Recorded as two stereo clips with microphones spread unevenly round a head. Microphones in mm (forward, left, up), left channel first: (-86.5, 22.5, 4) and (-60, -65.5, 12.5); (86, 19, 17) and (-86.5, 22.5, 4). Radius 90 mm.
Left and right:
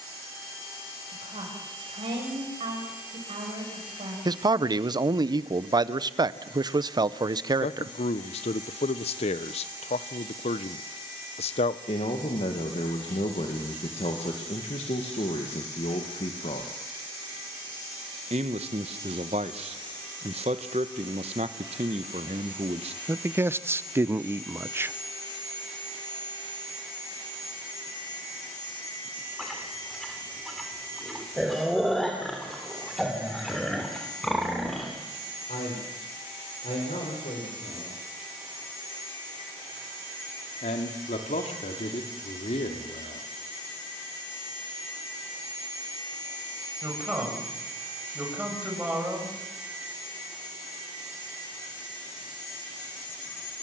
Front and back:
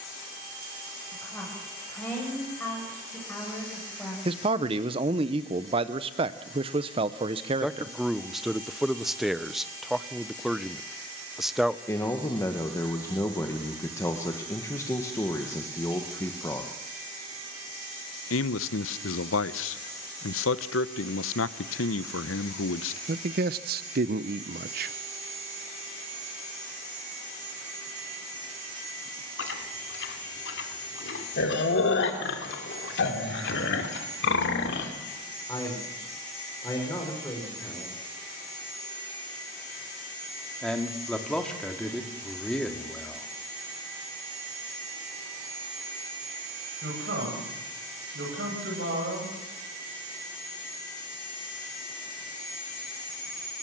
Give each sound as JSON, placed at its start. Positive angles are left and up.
{"t": 1.1, "sound": "a woman speaking", "azimuth_deg": -80, "distance_m": 7.0}
{"t": 4.2, "sound": "a man speaking", "azimuth_deg": -120, "distance_m": 0.9}
{"t": 7.6, "sound": "a man speaking", "azimuth_deg": 90, "distance_m": 0.8}
{"t": 11.9, "sound": "a man speaking", "azimuth_deg": 75, "distance_m": 1.8}
{"t": 18.3, "sound": "a man speaking", "azimuth_deg": -20, "distance_m": 0.9}
{"t": 23.1, "sound": "a man speaking", "azimuth_deg": -140, "distance_m": 0.6}
{"t": 29.4, "sound": "chewing", "azimuth_deg": 15, "distance_m": 2.5}
{"t": 35.5, "sound": "a man speaking", "azimuth_deg": 70, "distance_m": 4.0}
{"t": 40.6, "sound": "a man speaking", "azimuth_deg": 85, "distance_m": 2.5}
{"t": 46.8, "sound": "a man speaking", "azimuth_deg": -150, "distance_m": 9.0}